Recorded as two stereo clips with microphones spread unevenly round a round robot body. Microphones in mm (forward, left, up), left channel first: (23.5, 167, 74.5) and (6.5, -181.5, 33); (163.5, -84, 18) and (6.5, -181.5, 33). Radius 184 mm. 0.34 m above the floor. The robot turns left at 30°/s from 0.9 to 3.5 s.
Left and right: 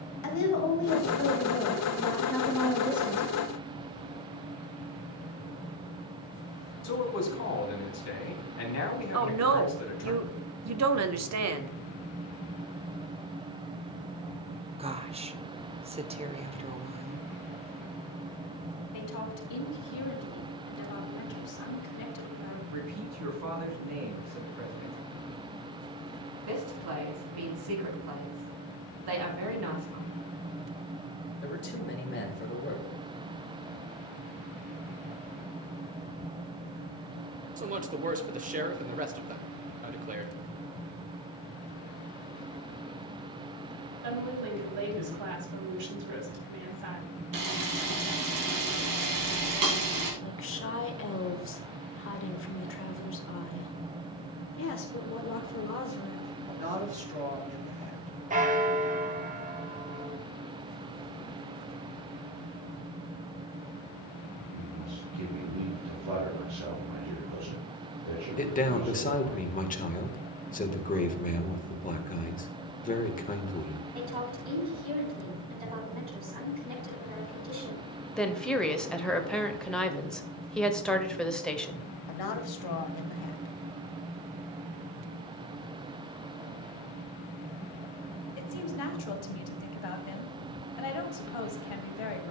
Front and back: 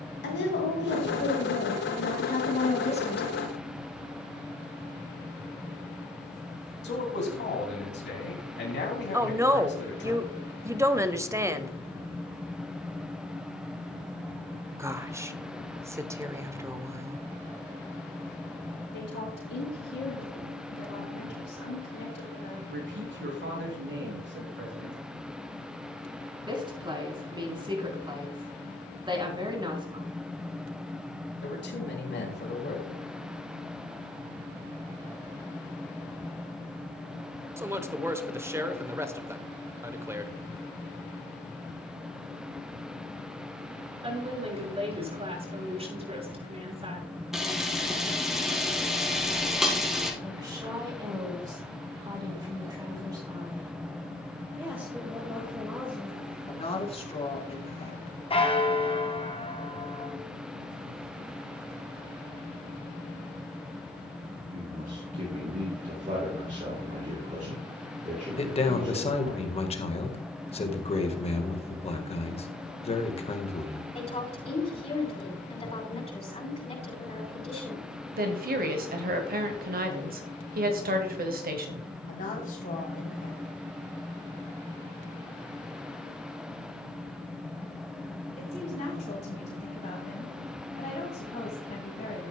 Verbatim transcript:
And they're all like really good, about half a mile distant. So it was called in its day, and now we have Oh networks no, that are you you don't understand. Gosh, said Terry after a while. They talked incoherently and were like echoes unconnected words. Repeat your father's name, said the president. Best plays mean secret plays. They are very nice ones. There were too many men for the work. So much the worse for the sheriff and the rest of them, I declared. Unwilling to leave his class for Lucian's roast, the man sighed. Like shy elves hiding from the traveler's eye. Yes, but what not from Ozma? A knot of straw in the hand. Give me leave to flatter myself, my dear cousin. Sit down beside me, my child, said the grave man with the black eyes, very kindly. They talked incoherently, and about metals unconnected with our condition. Then, furious at her apparent connivance, he had started for the station. A knot of straw in the hand. It seems natural to me to think about him, and I don't suppose it can be very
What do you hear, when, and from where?
0.2 s a woman speaking: 45° left, 2.5 m; by 3.3 s 30° right, 2.5 m
6.8 s a man speaking: 40° left, 3.5 m
9.1 s a woman speaking: 70° right, 1.3 m
14.8 s a woman speaking: 85° right, 0.9 m
18.9 s a woman speaking: 70° left, 3.5 m
22.7 s a man speaking: 135° right, 3.5 m
26.5 s a woman speaking: 80° right, 4.5 m
31.4 s a man speaking: 25° left, 3.5 m
37.6 s a man speaking: 75° right, 1.3 m
44.0 s a woman speaking: 90° right, 6 m
47.3 s a camera shutter: 60° right, 4.5 m
50.2 s a woman speaking: 140° left, 2.0 m
54.6 s a woman speaking: 130° left, 1.5 m
56.5 s a woman speaking: 25° right, 4 m
58.3 s a bell: 25° right, 1.9 m
64.5 s a man speaking: 100° right, 5.5 m
68.4 s a man speaking: 25° left, 1.7 m
73.9 s a woman speaking: 20° right, 6.5 m
78.2 s a woman speaking: straight behind, 1.3 m
82.1 s a woman speaking: 80° left, 2 m
88.4 s a woman speaking: 90° left, 2 m